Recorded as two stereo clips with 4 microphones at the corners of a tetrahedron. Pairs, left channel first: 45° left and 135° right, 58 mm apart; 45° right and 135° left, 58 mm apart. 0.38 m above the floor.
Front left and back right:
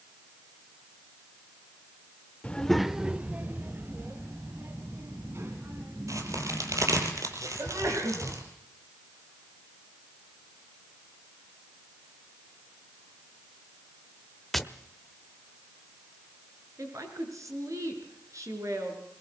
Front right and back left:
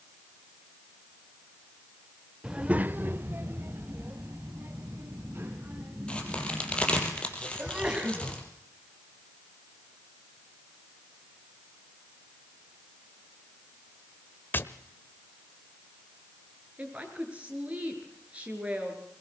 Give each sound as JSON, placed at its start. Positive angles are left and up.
{"t": 2.4, "sound": "a child speaking", "azimuth_deg": 75, "distance_m": 0.7}
{"t": 6.1, "sound": "a crack", "azimuth_deg": -115, "distance_m": 4.0}
{"t": 7.6, "sound": "a sneeze", "azimuth_deg": -155, "distance_m": 3.0}
{"t": 14.5, "sound": "tapping", "azimuth_deg": -40, "distance_m": 1.0}
{"t": 16.8, "sound": "a woman speaking", "azimuth_deg": -155, "distance_m": 5.5}